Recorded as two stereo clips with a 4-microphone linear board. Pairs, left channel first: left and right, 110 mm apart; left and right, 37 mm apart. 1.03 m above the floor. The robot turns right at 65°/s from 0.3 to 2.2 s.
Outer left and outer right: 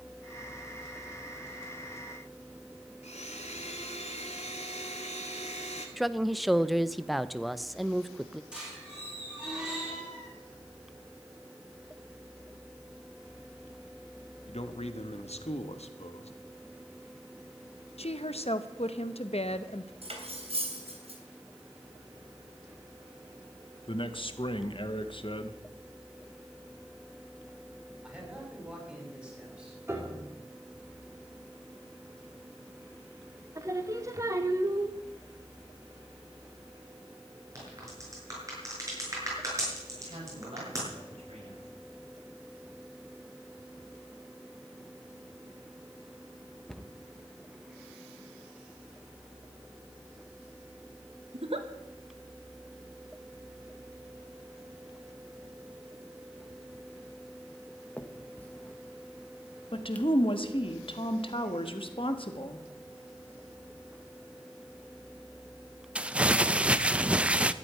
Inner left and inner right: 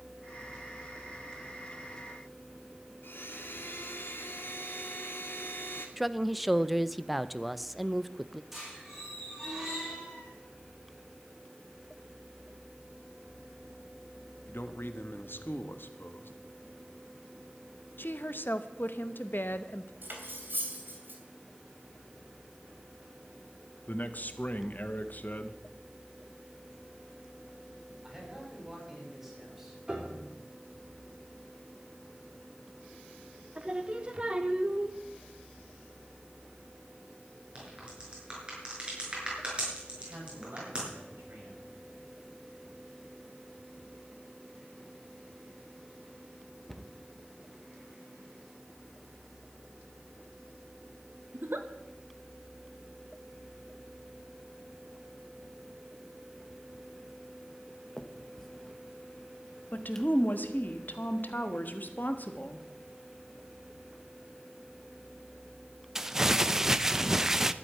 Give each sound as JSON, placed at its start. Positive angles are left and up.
{"t": 3.0, "sound": "a blender", "side_deg": 85, "distance_m": 2.0}
{"t": 6.0, "sound": "a woman speaking", "side_deg": 0, "distance_m": 0.5}
{"t": 8.5, "sound": "a squeak", "side_deg": -10, "distance_m": 5.5}
{"t": 14.5, "sound": "a man speaking", "side_deg": 70, "distance_m": 1.2}
{"t": 18.0, "sound": "a woman speaking", "side_deg": 65, "distance_m": 0.9}
{"t": 20.0, "sound": "cutlery clinking", "side_deg": -60, "distance_m": 3.5}
{"t": 23.9, "sound": "a man speaking", "side_deg": 50, "distance_m": 1.2}
{"t": 28.0, "sound": "a man speaking", "side_deg": -10, "distance_m": 6.0}
{"t": 29.9, "sound": "a piano", "side_deg": -25, "distance_m": 3.0}
{"t": 33.5, "sound": "singing", "side_deg": -30, "distance_m": 1.2}
{"t": 37.5, "sound": "a crack", "side_deg": -30, "distance_m": 6.0}
{"t": 40.0, "sound": "a woman speaking", "side_deg": -65, "distance_m": 6.5}
{"t": 46.7, "sound": "a cupboard door", "side_deg": 5, "distance_m": 0.9}
{"t": 51.3, "sound": "a giggle", "side_deg": -60, "distance_m": 1.4}
{"t": 58.0, "sound": "a finger snap", "side_deg": 15, "distance_m": 1.2}
{"t": 59.7, "sound": "a woman speaking", "side_deg": 55, "distance_m": 1.4}
{"t": 66.0, "sound": "crumpling", "side_deg": -10, "distance_m": 0.6}